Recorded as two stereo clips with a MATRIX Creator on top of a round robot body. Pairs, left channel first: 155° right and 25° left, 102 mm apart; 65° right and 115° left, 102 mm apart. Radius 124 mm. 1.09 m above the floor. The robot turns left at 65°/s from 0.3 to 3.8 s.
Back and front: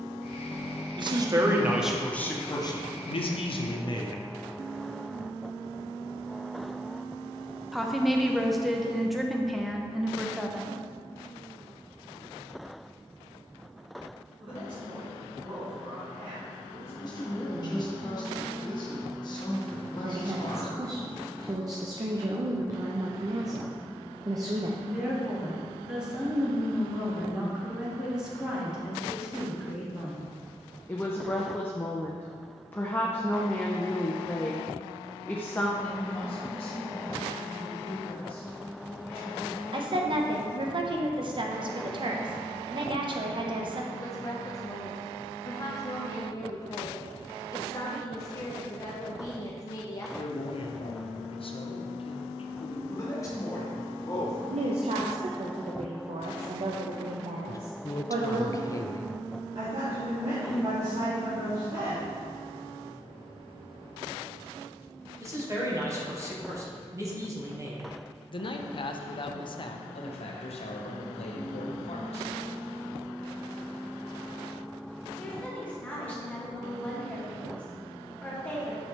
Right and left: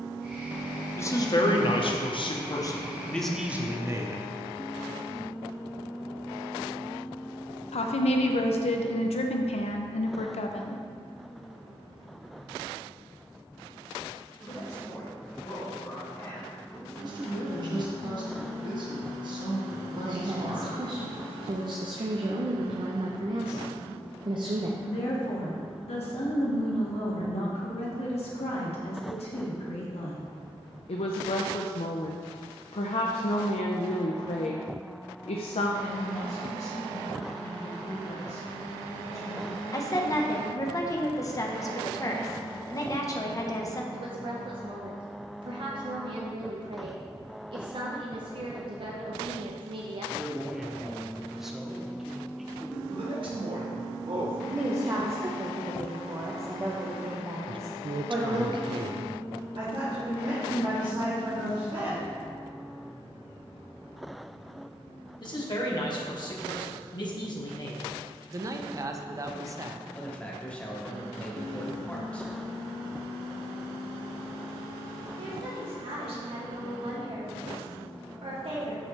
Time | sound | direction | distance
1.0 | a man speaking | 5° right | 1.0 m
7.7 | a woman speaking | 70° right | 0.6 m
14.4 | a man speaking | 15° right | 2.5 m
17.0 | a man speaking | 155° left | 1.8 m
20.0 | a woman speaking | 75° left | 0.6 m
24.8 | a woman speaking | 60° right | 1.7 m
30.9 | a woman speaking | 85° right | 0.5 m
35.8 | a woman speaking | 95° right | 1.4 m
39.7 | a woman speaking | 15° right | 1.0 m
43.9 | a woman speaking | 145° left | 0.7 m
50.2 | a man speaking | 160° right | 1.0 m
52.9 | a man speaking | 145° left | 1.6 m
54.5 | a woman speaking | 50° left | 0.6 m
57.5 | a woman speaking | 145° left | 0.5 m
59.5 | a woman speaking | 75° left | 2.5 m
65.2 | a man speaking | 35° right | 1.4 m
68.3 | a man speaking | 170° left | 0.7 m
69.9 | a man speaking | 145° right | 1.1 m
75.2 | a woman speaking | 125° left | 2 m